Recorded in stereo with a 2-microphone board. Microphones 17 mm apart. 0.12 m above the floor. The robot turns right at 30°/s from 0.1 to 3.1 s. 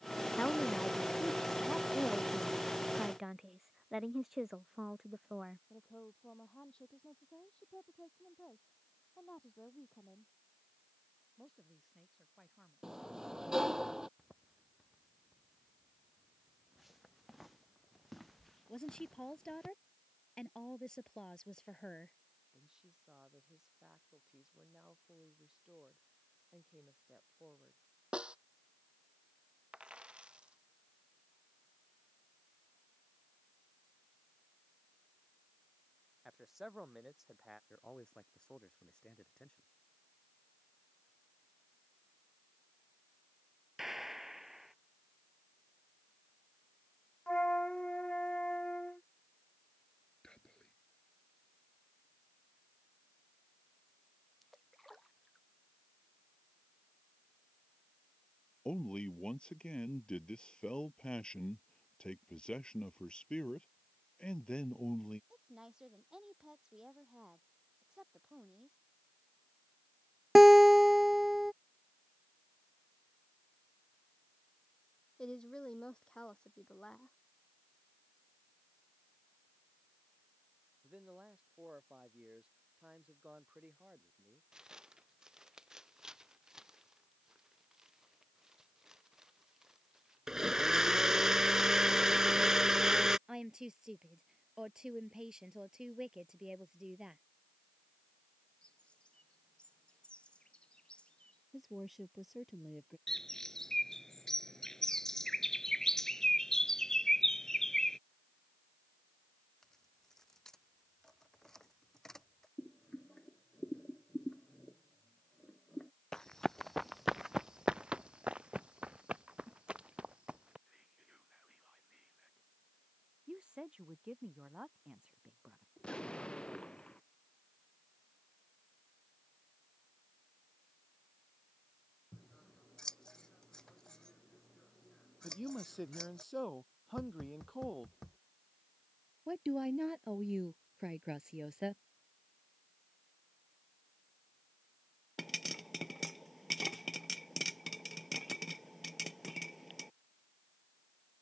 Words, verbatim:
Tell me, my dear, what ails you? Cried Dantès, letting his chisel fall to the floor. When a cold formal handshake is necessary, she perpetrates an embrace, and that is where we come in. Most of these snakes are quite harmless. Wasn't she Paul's daughter? And all this applause was for her. And she saw that his faculties were now fully restored, and came a step forward. After several minutes had passed, they're always like the soldiers when they stand at attention. Doubly. Only once again did this fell passion take possession of her spirit, and then only... It's nicer than any pets we ever had, except the ponies. It is really most callous of you to laugh. Within the last four or five years, times have gone pretty hard with me. I am too stupid, or too impatient, or too wicked to be able to do that. His worship was certainly of great... You said you would give me your luck, answered Big Brother. But you must sit here and sew, hungry and cold. What do I not owe you? Cried Graciosa.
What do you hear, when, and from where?
0.3 s a woman speaking: 115° left; by 5.6 s 165° right
5.7 s a woman speaking: 70° left (ahead or behind)
11.4 s a man speaking: centre (ahead or behind)
12.8 s a sliding door: 35° right (ahead or behind)
14.2 s footsteps: 20° right (ahead or behind); by 19.7 s 20° left (ahead or behind)
18.7 s a woman speaking: 45° left (ahead or behind)
22.5 s a woman speaking: 35° right (ahead or behind)
28.1 s a snare drum: 75° right (ahead or behind)
29.7 s a dropped coin: 75° right (ahead or behind)
36.2 s a man speaking: 15° right (ahead or behind)
37.7 s a man speaking: 50° left (ahead or behind)
43.8 s a gunshot: 15° right (ahead or behind)
47.3 s a flute: 65° left (ahead or behind)
50.2 s whispering: 50° left (ahead or behind)
54.4 s a splash: 5° left (ahead or behind)
58.6 s a man speaking: 60° left (ahead or behind)
65.3 s a woman speaking: 40° right (ahead or behind)
70.3 s a guitar: 15° right (ahead or behind)
75.2 s a woman speaking: 50° left (ahead or behind)
80.8 s a man speaking: 60° right (ahead or behind)
84.5 s footsteps: 40° right (ahead or behind); by 91.3 s 25° right (ahead or behind)
90.3 s a blender: 35° right (ahead or behind)
93.3 s a woman speaking: 35° right (ahead or behind)
98.6 s a bird: 75° left (ahead or behind)
101.5 s a woman speaking: 5° right (ahead or behind)
103.1 s a bird: 30° left (ahead or behind)
109.6 s keys jangling: 25° left (ahead or behind)
112.6 s boiling: 45° left (ahead or behind)
116.1 s running footsteps: 35° left (ahead or behind); by 120.6 s 85° right
120.7 s whispering: 25° right (ahead or behind)
123.3 s a woman speaking: 65° right (ahead or behind)
125.8 s an explosion: 70° left (ahead or behind)
132.1 s scissors: 40° left (ahead or behind)
135.2 s a man speaking: 5° left (ahead or behind)
137.0 s tapping: 20° left (ahead or behind)
139.3 s a woman speaking: 40° right (ahead or behind)
145.2 s a pop: centre (ahead or behind)